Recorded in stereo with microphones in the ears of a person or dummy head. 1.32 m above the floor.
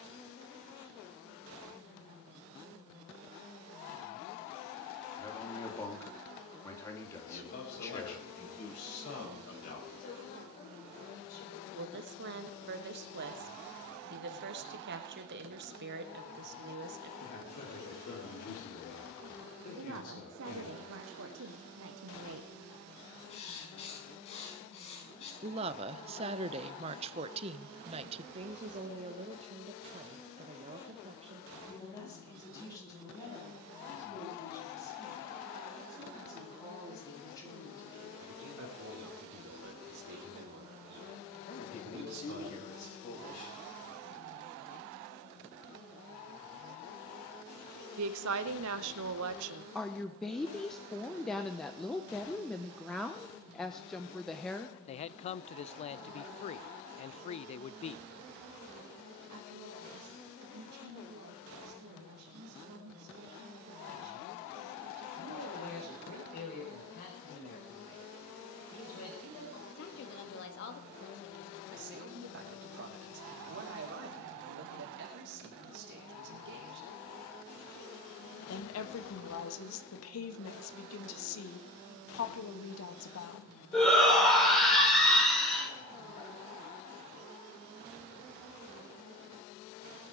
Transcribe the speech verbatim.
Not only your bunk, my tiny desk. The above selection includes some of Dallas. Will this land furthest west be the first to capture the inner spirit of this newest affair? Not Saturday, March fourteenth, nineteen oh eight. Lava, Saturday, March fourteenth, nineteen oh eight. James was only a little turned up chin, with a low complexion. The best institution to a man is motivation to speak. Consultancy will always be an intriguing to me. If you gave up holding out fifty to one and staking them on that heap, everything leaves you here is foolish. The exciting national election. Are your babies born down in that little bedroom in the ground? Asked Jumper the Hare. They had come to this land to be free, and free they would be. After all this, the future of the world is to which these comments speaking of liberation failed to Noah wears a great barrier in the path of the American way. He has read even more. Doctor Love realized all the complexities of... I sailed from the island to Providence, and when I arrived there, I learned that every scene on the stage was engaged. Then everything rises, the pavements begin to see, popular readouts abound.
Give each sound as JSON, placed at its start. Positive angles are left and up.
{"t": 5.2, "sound": "a man speaking", "side_deg": 20, "distance_m": 3.0}
{"t": 7.3, "sound": "a man speaking", "side_deg": 60, "distance_m": 7.5}
{"t": 10.0, "sound": "a woman speaking", "side_deg": 50, "distance_m": 6.0}
{"t": 11.8, "sound": "a woman speaking", "side_deg": -60, "distance_m": 1.7}
{"t": 17.2, "sound": "a man speaking", "side_deg": 50, "distance_m": 4.0}
{"t": 19.8, "sound": "a woman speaking", "side_deg": -65, "distance_m": 0.9}
{"t": 23.3, "sound": "writing", "side_deg": 35, "distance_m": 5.5}
{"t": 25.4, "sound": "a woman speaking", "side_deg": -30, "distance_m": 0.8}
{"t": 28.3, "sound": "a woman speaking", "side_deg": -35, "distance_m": 1.0}
{"t": 31.5, "sound": "a woman speaking", "side_deg": 25, "distance_m": 10.0}
{"t": 38.2, "sound": "a man speaking", "side_deg": -65, "distance_m": 4.0}
{"t": 41.5, "sound": "a man speaking", "side_deg": 40, "distance_m": 5.5}
{"t": 48.0, "sound": "a woman speaking", "side_deg": -80, "distance_m": 1.0}
{"t": 49.8, "sound": "a woman speaking", "side_deg": 5, "distance_m": 0.9}
{"t": 54.9, "sound": "a man speaking", "side_deg": 35, "distance_m": 0.5}
{"t": 59.3, "sound": "a woman speaking", "side_deg": -55, "distance_m": 3.0}
{"t": 65.2, "sound": "a man speaking", "side_deg": 55, "distance_m": 5.0}
{"t": 69.7, "sound": "a woman speaking", "side_deg": 65, "distance_m": 2.0}
{"t": 71.7, "sound": "a man speaking", "side_deg": -65, "distance_m": 3.5}
{"t": 78.5, "sound": "a woman speaking", "side_deg": 80, "distance_m": 1.7}
{"t": 83.7, "sound": "a shout", "side_deg": 5, "distance_m": 6.0}